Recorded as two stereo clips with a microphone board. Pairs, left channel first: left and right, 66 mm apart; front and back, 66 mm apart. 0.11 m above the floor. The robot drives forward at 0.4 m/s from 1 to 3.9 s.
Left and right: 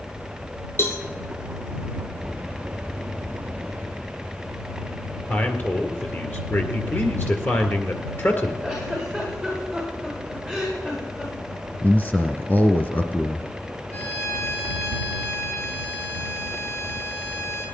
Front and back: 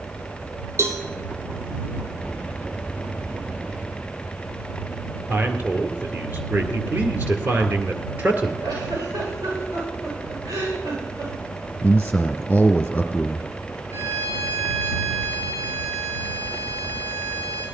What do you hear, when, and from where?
0.8 s a cowbell: 140° left, 1.5 m
5.3 s a man speaking: 130° left, 1.9 m
8.6 s a giggle: 170° left, 9.5 m
11.8 s a man speaking: 60° left, 1.3 m
13.9 s a violin: 155° left, 8 m